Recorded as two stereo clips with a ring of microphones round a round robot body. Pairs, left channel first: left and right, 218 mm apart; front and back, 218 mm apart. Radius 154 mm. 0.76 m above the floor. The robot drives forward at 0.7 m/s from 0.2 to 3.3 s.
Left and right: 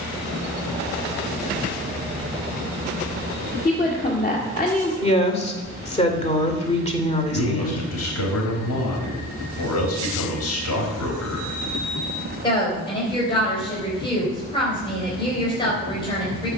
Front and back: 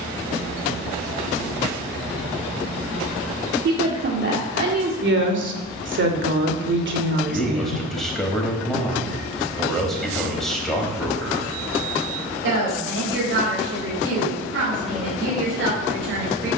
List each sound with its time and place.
3.6 s a woman speaking: 140° left, 1.8 m
5.0 s a woman speaking: 150° left, 2.5 m
7.3 s a man speaking: 90° left, 4 m
12.4 s a woman speaking: 160° left, 4 m